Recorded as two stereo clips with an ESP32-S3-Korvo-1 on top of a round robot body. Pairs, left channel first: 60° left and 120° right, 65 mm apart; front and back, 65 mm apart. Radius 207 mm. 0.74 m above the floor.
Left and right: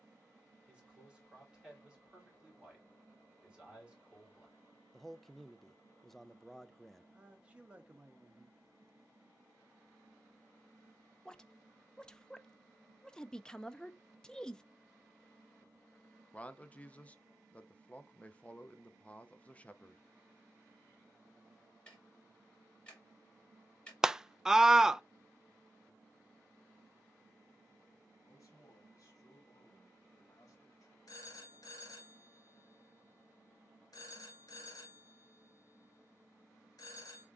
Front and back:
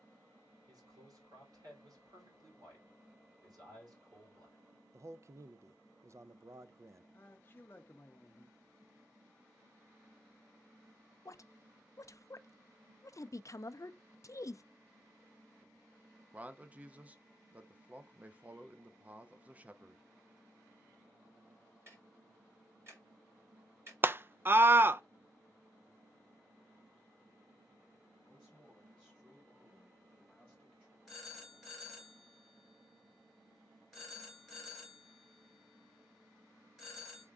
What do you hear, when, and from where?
0.7 s a man speaking: 165° left, 3 m
4.9 s a man speaking: 145° left, 0.5 m
7.1 s a man speaking: 50° right, 0.7 m
11.2 s a woman speaking: 15° right, 0.5 m
16.3 s a man speaking: 120° left, 0.8 m
21.9 s ticking: 135° left, 2.5 m
24.0 s a scream: 165° left, 0.5 m
28.2 s a man speaking: 100° left, 1.9 m
31.1 s a phone ringing: 90° left, 1.4 m